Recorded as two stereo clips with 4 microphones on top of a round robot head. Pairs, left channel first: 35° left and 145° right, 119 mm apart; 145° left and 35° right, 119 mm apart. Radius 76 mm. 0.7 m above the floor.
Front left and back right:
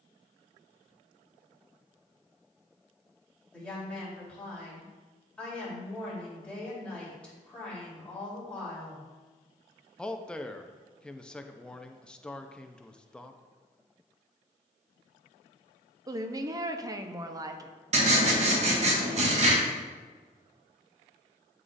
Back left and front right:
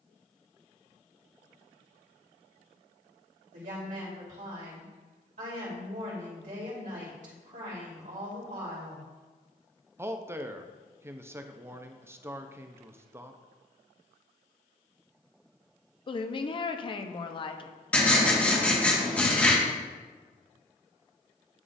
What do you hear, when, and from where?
3.5 s a woman speaking: 45° right, 3 m
10.0 s a man speaking: 35° right, 0.5 m
16.1 s a woman speaking: 165° left, 0.7 m
17.9 s writing: 135° right, 1.4 m